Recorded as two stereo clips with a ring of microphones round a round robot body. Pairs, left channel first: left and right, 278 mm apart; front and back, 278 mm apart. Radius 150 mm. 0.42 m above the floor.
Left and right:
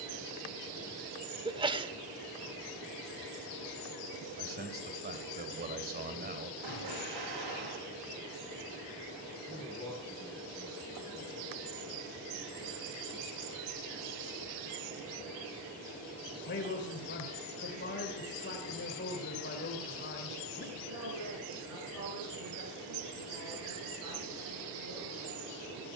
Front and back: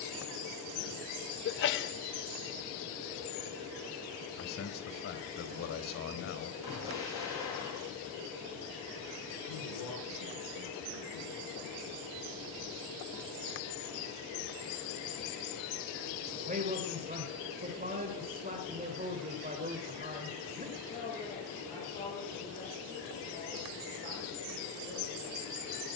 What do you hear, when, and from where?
1.4 s a sneeze: 25° right, 0.9 m
4.4 s a man speaking: 40° right, 1.9 m
6.6 s an explosion: 100° right, 9.5 m
9.5 s a man speaking: 15° left, 9.5 m
16.3 s a man speaking: 130° left, 1.7 m
20.8 s a woman speaking: 70° right, 7 m